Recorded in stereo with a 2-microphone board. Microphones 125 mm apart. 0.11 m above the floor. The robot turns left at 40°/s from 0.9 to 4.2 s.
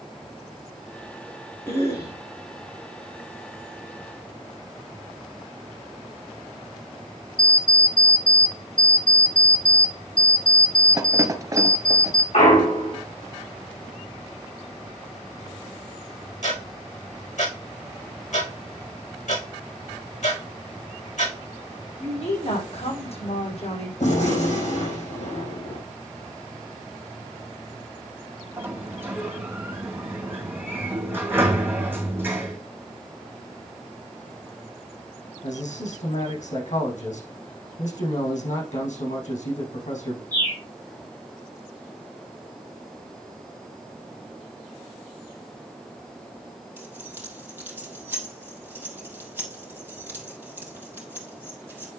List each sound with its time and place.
1.7 s a cough: 20° left (ahead or behind), 3 m; by 2.2 s 40° left (ahead or behind), 3 m
7.4 s an alarm clock: 30° right (ahead or behind), 1.1 m
12.3 s a clunk: 65° left (ahead or behind), 3 m
16.4 s ticking: 75° left (ahead or behind), 5 m
22.0 s a woman speaking: 60° left (ahead or behind), 6 m
24.0 s a gunshot: 70° left (ahead or behind), 5.5 m
28.6 s a sliding door: 20° right (ahead or behind), 2 m
35.4 s a man speaking: 75° left (ahead or behind), 4 m
40.3 s a bird: 75° left (ahead or behind), 4.5 m
46.8 s keys jangling: 15° right (ahead or behind), 2 m